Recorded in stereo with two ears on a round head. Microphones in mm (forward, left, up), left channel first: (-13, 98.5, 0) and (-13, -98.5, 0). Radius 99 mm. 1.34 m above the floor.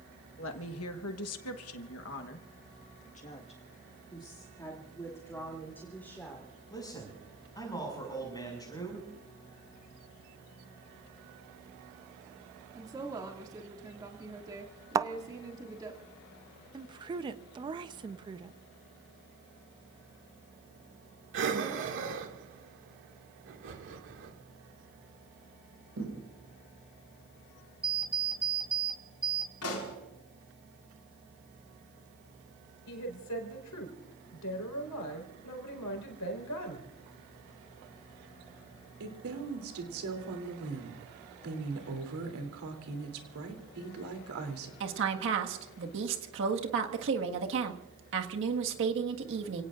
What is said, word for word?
Let me hear her description, Your Honor. The judge, who had withdrawn into the shadow. Listen, I'm all for Old Man Drew. And so well understood, returned Don Quixote, that I have seen into the depth. Imprudent, thrice imprudent. He had said the truth. Dead or alive, nobody minded Ben Gunn. It balanced itself on the wind, leaning over and cocking its bright bead-like eyes. As time passed, the beasts closed about the clearing of the camp. Afternoon was fading into evening.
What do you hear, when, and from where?
0.4 s a woman speaking: 60° left (ahead or behind), 1.4 m; by 6.6 s 5° left (ahead or behind), 3.5 m
6.7 s a man speaking: 15° left (ahead or behind), 6 m
12.8 s a woman speaking: 20° right (ahead or behind), 2.5 m
14.9 s a thud: 15° right (ahead or behind), 0.6 m
16.7 s a woman speaking: 20° right (ahead or behind), 0.7 m
21.3 s breathing: 60° right (ahead or behind), 2 m
26.0 s a thud: 65° right (ahead or behind), 9 m
27.8 s an alarm clock: 5° right (ahead or behind), 1.9 m
29.6 s a pop: 75° left (ahead or behind), 4.5 m
32.9 s a woman speaking: 85° left, 4 m
39.0 s a woman speaking: 75° right (ahead or behind), 3 m
44.8 s a woman speaking: 55° right (ahead or behind), 1.7 m